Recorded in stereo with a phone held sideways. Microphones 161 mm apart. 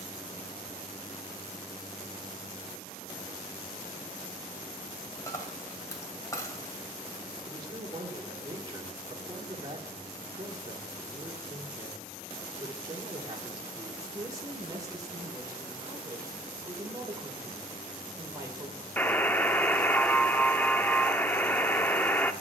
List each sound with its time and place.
5.2 s a dropped coin: 20° left (ahead or behind), 2.5 m
7.5 s a man speaking: 30° right (ahead or behind), 2.5 m
14.0 s a woman speaking: 25° right (ahead or behind), 3.5 m
19.0 s a buzzer: 10° left (ahead or behind), 0.9 m